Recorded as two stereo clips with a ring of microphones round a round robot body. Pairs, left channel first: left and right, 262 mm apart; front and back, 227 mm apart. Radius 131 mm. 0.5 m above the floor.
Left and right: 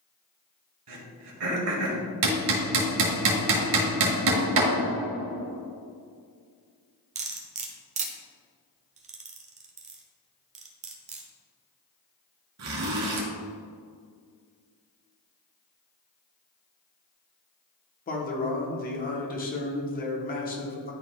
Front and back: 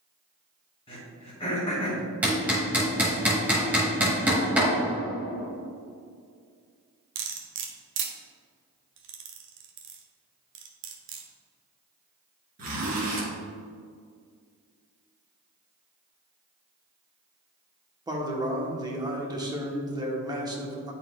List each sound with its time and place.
0.9 s throat clearing: 70° right, 1.6 m
2.2 s hammering: 95° right, 1.5 m
7.2 s cutlery clinking: 150° right, 0.9 m
12.6 s a zipper: 120° right, 1.8 m
18.1 s a man speaking: 120° left, 1.2 m